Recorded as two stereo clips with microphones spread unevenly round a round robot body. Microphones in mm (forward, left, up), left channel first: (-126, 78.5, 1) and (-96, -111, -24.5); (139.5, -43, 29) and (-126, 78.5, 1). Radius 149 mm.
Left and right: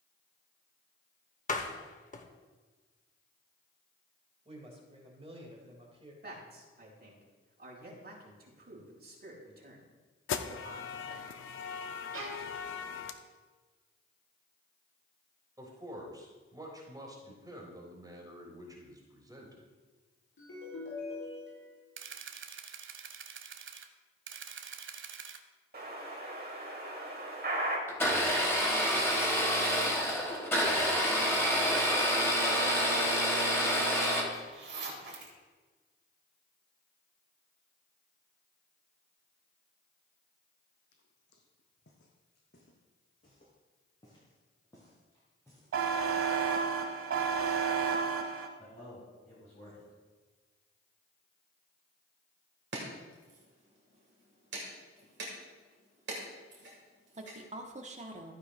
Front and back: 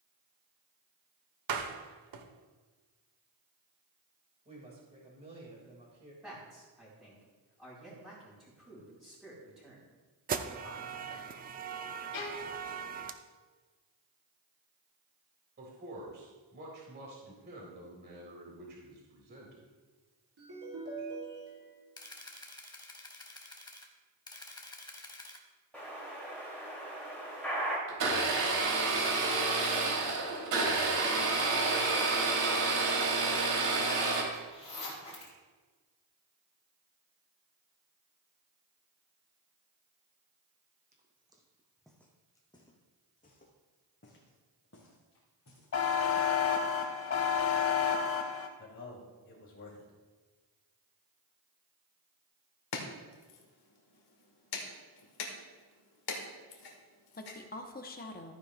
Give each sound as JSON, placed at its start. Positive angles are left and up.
{"t": 1.5, "sound": "a door slam", "azimuth_deg": 150, "distance_m": 1.2}
{"t": 4.5, "sound": "a woman speaking", "azimuth_deg": -135, "distance_m": 3.5}
{"t": 6.2, "sound": "a man speaking", "azimuth_deg": -115, "distance_m": 4.0}
{"t": 10.3, "sound": "an alarm", "azimuth_deg": 100, "distance_m": 0.6}
{"t": 12.1, "sound": "a violin", "azimuth_deg": -50, "distance_m": 1.5}
{"t": 15.6, "sound": "a man speaking", "azimuth_deg": -150, "distance_m": 3.5}
{"t": 20.4, "sound": "a ringtone", "azimuth_deg": 110, "distance_m": 4.5}
{"t": 22.0, "sound": "a camera shutter", "azimuth_deg": -100, "distance_m": 0.8}
{"t": 25.7, "sound": "an explosion", "azimuth_deg": -110, "distance_m": 2.5}
{"t": 27.9, "sound": "a blender", "azimuth_deg": 180, "distance_m": 3.0}
{"t": 34.3, "sound": "a zipper", "azimuth_deg": -95, "distance_m": 2.5}
{"t": 40.9, "sound": "footsteps", "azimuth_deg": 85, "distance_m": 1.7}
{"t": 45.7, "sound": "a buzzer", "azimuth_deg": -65, "distance_m": 0.8}
{"t": 48.6, "sound": "a man speaking", "azimuth_deg": 25, "distance_m": 3.0}
{"t": 52.7, "sound": "chopping", "azimuth_deg": -35, "distance_m": 1.5}
{"t": 57.2, "sound": "a woman speaking", "azimuth_deg": -75, "distance_m": 0.9}